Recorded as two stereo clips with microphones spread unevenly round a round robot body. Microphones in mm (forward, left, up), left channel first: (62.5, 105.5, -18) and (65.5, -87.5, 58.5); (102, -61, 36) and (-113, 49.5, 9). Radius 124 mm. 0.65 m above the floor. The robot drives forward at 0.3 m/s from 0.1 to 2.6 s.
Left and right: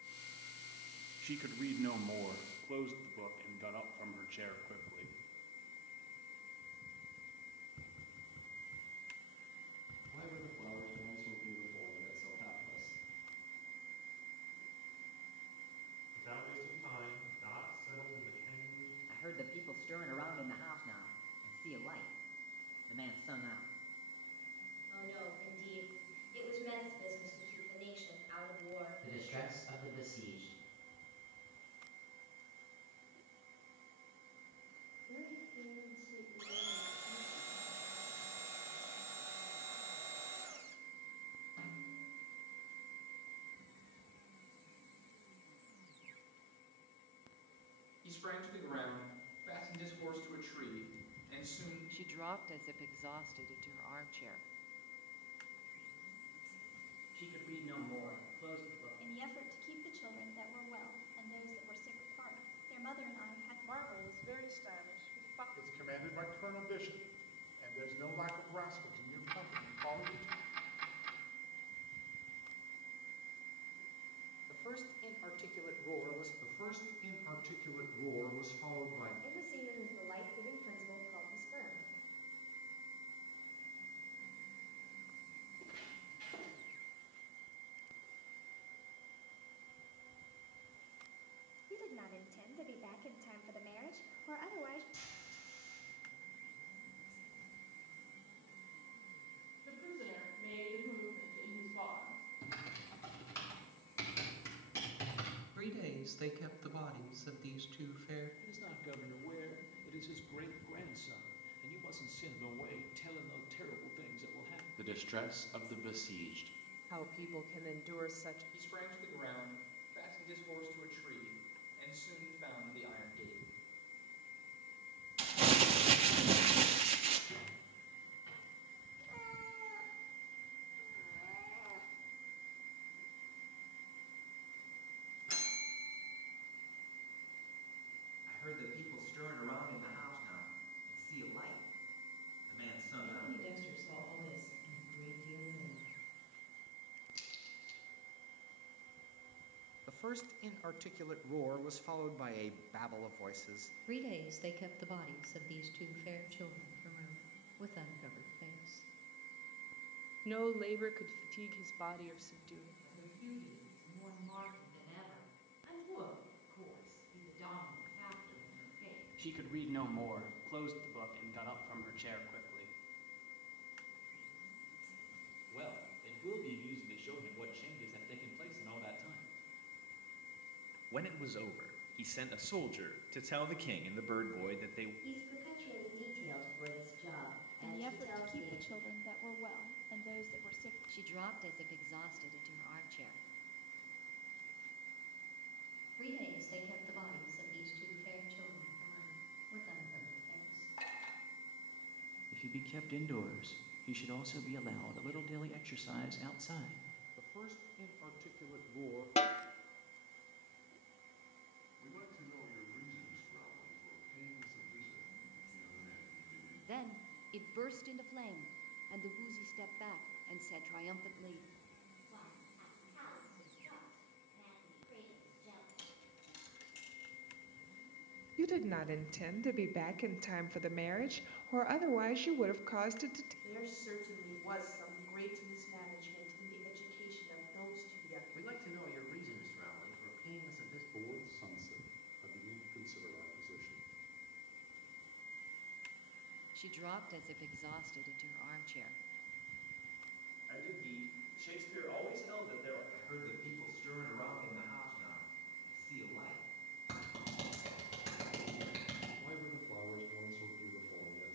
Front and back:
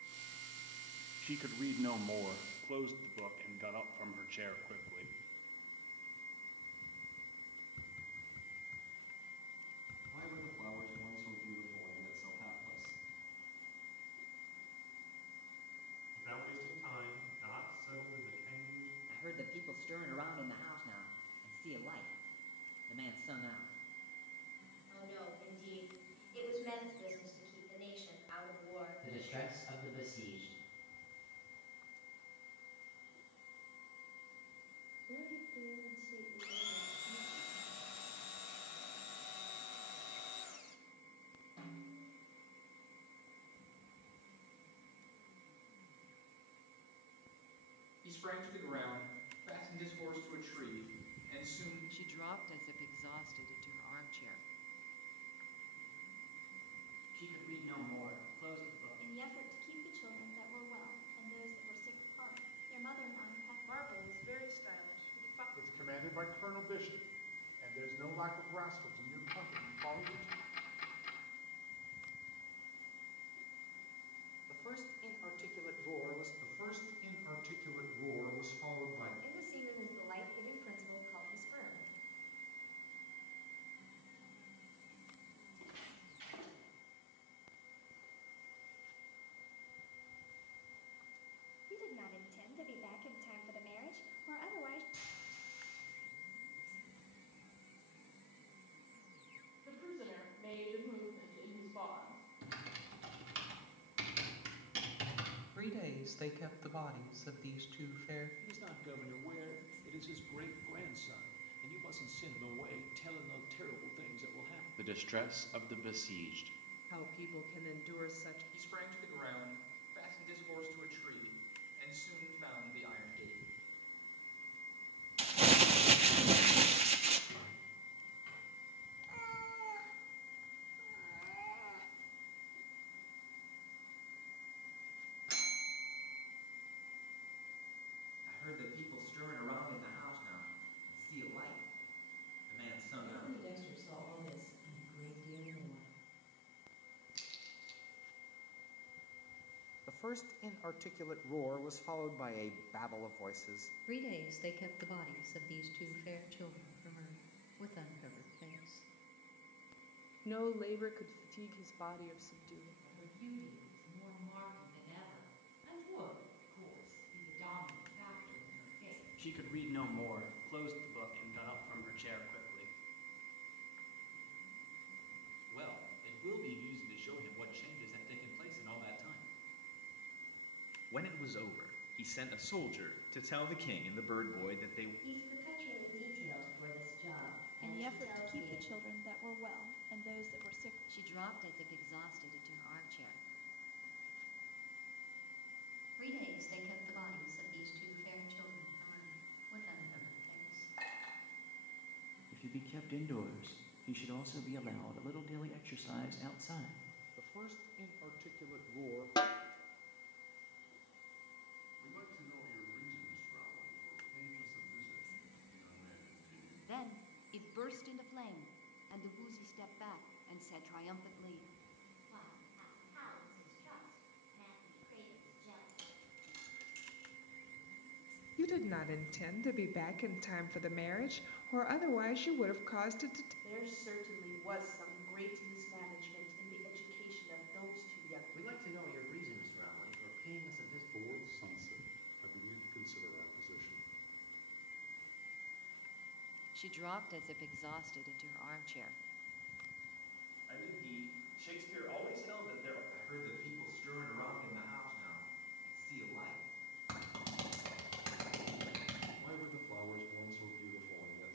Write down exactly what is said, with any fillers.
She could read no more, closed the book, and got up from her chair quickly. Why were the flowers once so beautiful and yet so hapless? Without wasting time, Dot settled in the cave. I heard the people stirring around in the house now, and see a light. The man sung out. Oh no, indeed. It was men's business to keep the nation out of war. The distress of the besieged. Very fair and stately women. He sprang to the ground, fastened his horse to a tree, and soon... She dropped as if exhausted into her armchair. She could read no more, closed the book. In the effort to keep the children that were well, and those that were sick apart, their mother and I had... Marble is very stylish. It's commanded by Colonel Bishop, and there's no lack of rascals in your company to follow you to. The first inarticulate roar was... The first inarticulate roar was followed by... In the semen is the light-giving principle called the sperm. We did not intend to be back in time for the marriage, or otherwise... The prisoner made a movement in his bonds. Three days they kept the bodies of these two fair... It is not Governor Ware, it is his great-grandson, and you mustn't send him away telling the terrible things that will happen. The distress of the besieged. How people can endure such... He sprang to the ground, fastened his horse to a tree, and soon found the iron gate. I heard the people stirring around in the house now, and see a light. The man sung out. Anthony Dexter saw all this, and a great deal more. The first inarticulate roar was followed by a babble of voices. Three days they kept the bodies of these two fair children from earth, with uncovered face. No labor could fatigue his body or subdue it. Her beauty is more marked than ever, and would, of course, be the dominant factor in her fate. She could read no more, closed the book, and got up from her chair quickly. Well, it will be amusing to show him what changes have taken place in all that time. When it was over, he sent a soldier to tell the king and the bird boy that they... He's perpetually detailed for this job. In the effort to keep the children that were well, and those that were sick... She dropped as if exhausted into her armchair. Three days they kept the bodies of these two fair children from earth, with uncovered face. If he be kept indoors, he should also be allowed a little daily exercise outside. The first inarticulate roar... We'd like to know your reasons, Rowland, for paying us a visit, the young man continued. Then it burst into flame, and the Woozy stepped back and said triumphantly, "Why, our palace is shut, and Anthony Craven is jealous." You did not intend to be back in time for the marriage, or otherwise you would have caused it to... There certainly was some great mismanagement in the education of those two young people. We'd like to know your reasons, Rowley, for paying us a visit. Lord Sunset, I begin to consider our position. She dropped as if exhausted into her armchair. And indeed, Shakespeare always held that there... I heard the people stirring around in the house now, and see a light. Why were the flowers once so beautiful and yet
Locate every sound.
1.2 s a man speaking: 135° right, 0.6 m; by 5.1 s 160° right, 0.8 m
7.8 s tapping: 175° right, 2 m
10.1 s a man speaking: 160° left, 6 m
16.1 s a man speaking: 155° left, 5 m
19.1 s a man speaking: 125° left, 1.0 m
24.9 s a woman speaking: 60° left, 6.5 m
29.0 s a man speaking: 60° left, 5 m
35.1 s a woman speaking: 95° left, 2 m
36.4 s a blender: straight ahead, 1.4 m
41.6 s a snare drum: 80° left, 5 m
48.0 s a man speaking: 80° left, 5.5 m
51.9 s a woman speaking: 5° left, 0.8 m
57.1 s a man speaking: 125° left, 5 m
59.0 s a woman speaking: 45° left, 1.8 m
63.6 s a woman speaking: 10° right, 1.7 m
65.5 s a man speaking: 75° left, 2.5 m
69.3 s ticking: 85° right, 1.3 m
74.5 s a man speaking: 45° left, 2 m
76.4 s a man speaking: 115° left, 3 m
79.2 s a woman speaking: 150° left, 2.5 m
85.5 s footsteps: 145° left, 6.5 m; by 86.5 s 150° left, 6 m
91.7 s a woman speaking: 35° left, 1.8 m
94.9 s frying: 100° left, 6 m
99.7 s a woman speaking: 65° left, 3 m
102.4 s typing on a keyboard: 150° left, 2 m
105.5 s a woman speaking: 135° right, 1.4 m
108.4 s a man speaking: 100° left, 1.6 m
114.8 s a man speaking: 165° right, 0.9 m
116.9 s a woman speaking: straight ahead, 1.0 m
118.5 s a man speaking: 145° left, 2.5 m
125.2 s crumpling: 165° right, 0.7 m
127.3 s a squeak: 130° left, 4 m
129.0 s a cat meowing: 175° right, 1.0 m
135.3 s a bell: 115° left, 2.5 m
138.3 s a man speaking: 105° left, 4.5 m
143.0 s a woman speaking: 50° left, 4.5 m
147.2 s a crack: 105° left, 1.9 m
149.9 s a man speaking: 105° right, 0.6 m
153.9 s a woman speaking: 35° right, 1.0 m
160.2 s a woman speaking: 50° left, 0.6 m
162.8 s a woman speaking: 95° left, 5.5 m
169.2 s a man speaking: 10° right, 1.7 m
175.5 s a man speaking: 170° left, 2.5 m
180.9 s a man speaking: 45° right, 0.9 m
185.0 s a woman speaking: 95° left, 6.5 m
187.6 s a woman speaking: 105° left, 0.8 m
190.9 s a woman speaking: 35° right, 0.8 m
196.0 s a woman speaking: 155° left, 3.5 m
200.8 s a clink: 50° left, 3 m
202.3 s a man speaking: 60° left, 0.9 m
207.2 s a man speaking: 175° left, 0.8 m
209.2 s a snare drum: 50° left, 0.7 m
211.8 s a man speaking: 130° left, 3.5 m
216.7 s a woman speaking: 35° right, 0.7 m
222.1 s a woman speaking: 145° left, 2.5 m
225.7 s a dropped coin: 95° left, 1.3 m
228.4 s a woman speaking: 35° right, 0.5 m
233.4 s a woman speaking: 70° left, 3 m
238.3 s a man speaking: 100° left, 3 m
240.9 s a man speaking: straight behind, 1.9 m
246.6 s a woman speaking: 130° right, 0.6 m
250.5 s a man speaking: 70° left, 5 m
252.9 s a man speaking: 135° left, 3.5 m
256.9 s a clap: 150° left, 2.5 m
259.2 s a man speaking: 135° left, 2.0 m